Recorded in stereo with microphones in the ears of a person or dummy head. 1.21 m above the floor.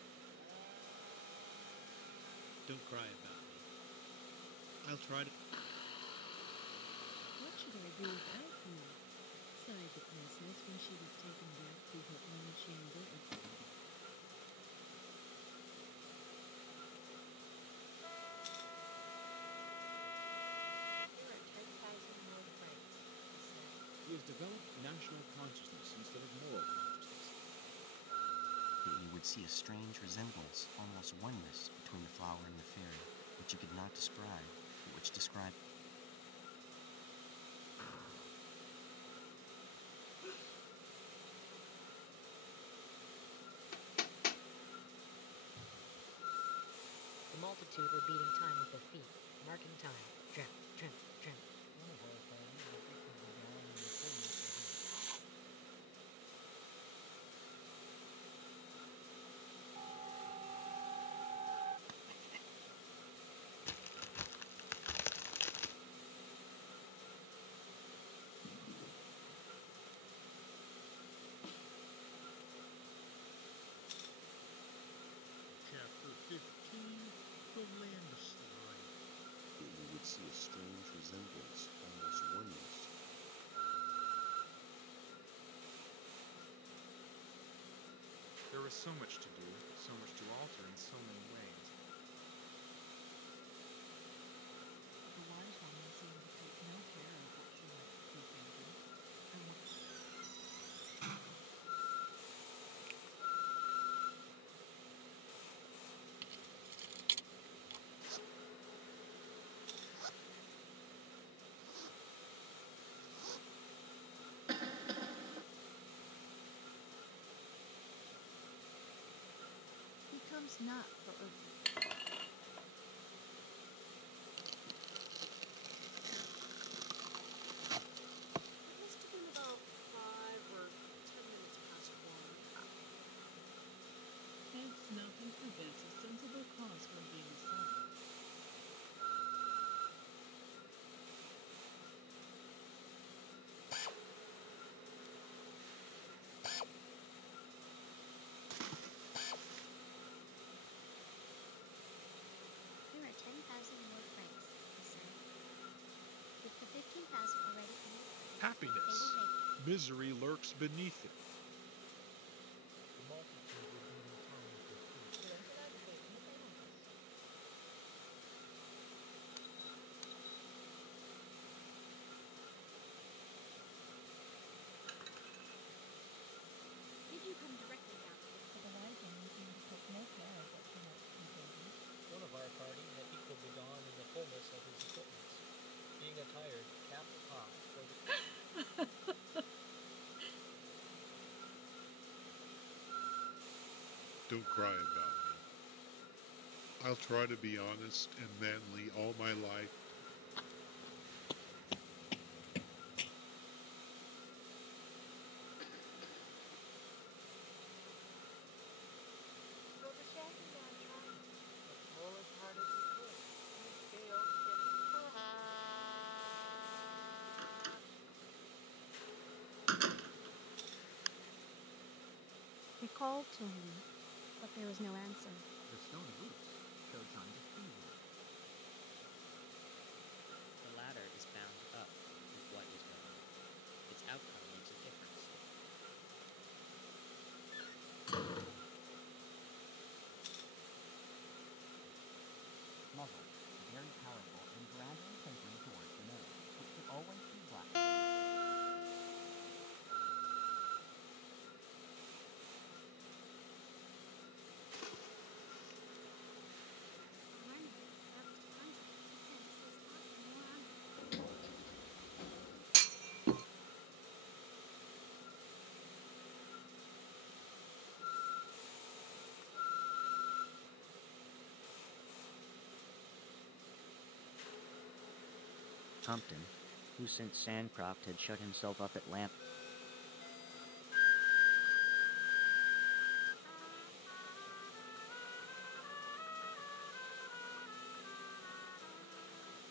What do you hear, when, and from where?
0.3 s a blender: 50° right (ahead or behind)
2.7 s a man speaking: 45° right (ahead or behind)
5.4 s a blender: 20° left (ahead or behind)
7.4 s a woman speaking: 50° left (ahead or behind)
13.3 s a cupboard door: 5° right (ahead or behind)
18.0 s a trumpet: 15° left (ahead or behind)
21.2 s a woman speaking: 50° right (ahead or behind)
24.1 s a man speaking: 55° right (ahead or behind)
28.9 s a man speaking: 85° left
37.8 s an explosion: 5° left (ahead or behind)
40.2 s a sneeze: 15° left (ahead or behind)
43.7 s hammering: 40° left (ahead or behind)
45.6 s a cupboard door: 45° right (ahead or behind)
47.3 s a man speaking: 65° left (ahead or behind)
51.8 s a man speaking: 35° left (ahead or behind)
53.8 s a hiss: 10° right (ahead or behind)
59.8 s a siren: 30° right (ahead or behind); by 61.8 s 35° right (ahead or behind)
61.9 s writing: 40° right (ahead or behind)
63.7 s a crack: 15° left (ahead or behind)
68.4 s a drawer: 75° left (ahead or behind)
71.4 s a snare drum: 30° left (ahead or behind)
75.7 s a man speaking: 75° left (ahead or behind)
79.6 s a man speaking: 15° right (ahead or behind)
88.5 s a man speaking: 75° right (ahead or behind)
95.0 s a woman speaking: 50° right (ahead or behind)
99.7 s a door slam: 50° right (ahead or behind)
102.9 s a finger snap: 40° right (ahead or behind)
106.2 s keys jangling: 15° right (ahead or behind)
108.0 s a zipper: 85° right
114.5 s a cough: 25° right (ahead or behind)
120.1 s a woman speaking: 85° left
121.7 s dishes clattering: 5° left (ahead or behind)
124.4 s tearing paper: 20° right (ahead or behind)
128.7 s a woman speaking: 85° right
134.5 s a woman speaking: 40° right (ahead or behind)
143.7 s a drill: 35° left (ahead or behind)
148.5 s a splash: 75° right (ahead or behind)
152.9 s a woman speaking: 60° left (ahead or behind)
158.4 s a man speaking: 85° right
163.0 s a man speaking: 30° right (ahead or behind)
165.2 s a woman speaking: 60° right (ahead or behind)
169.4 s a squeak: 10° left (ahead or behind)
174.9 s dishes clattering: 65° right (ahead or behind)
177.1 s a woman speaking: 10° left (ahead or behind)
178.5 s a woman speaking: 40° right (ahead or behind)
182.1 s a man speaking: 10° right (ahead or behind)
188.1 s a giggle: 10° right (ahead or behind)
194.3 s a man speaking: 55° left (ahead or behind)
199.9 s footsteps: centre (ahead or behind); by 203.1 s 25° left (ahead or behind)
205.6 s a cough: 50° left (ahead or behind)
209.8 s a woman speaking: 5° left (ahead or behind)
214.9 s a trumpet: 75° left (ahead or behind)
217.4 s a door slam: 85° right
222.8 s a woman speaking: 5° right (ahead or behind)
225.7 s a man speaking: 20° right (ahead or behind)
230.6 s a man speaking: 35° left (ahead or behind)
237.5 s a door slam: 15° left (ahead or behind)
242.9 s a man speaking: 5° left (ahead or behind)
247.8 s a guitar: 80° left
254.7 s a splash: 80° left
257.3 s a woman speaking: 75° right (ahead or behind)
261.0 s a sliding door: 55° left (ahead or behind)
262.7 s a clunk: 80° right
276.1 s a man speaking: 10° right (ahead or behind)
279.4 s a doorbell: 45° left (ahead or behind)
280.9 s a flute: 45° left (ahead or behind)
283.4 s a trumpet: 10° left (ahead or behind)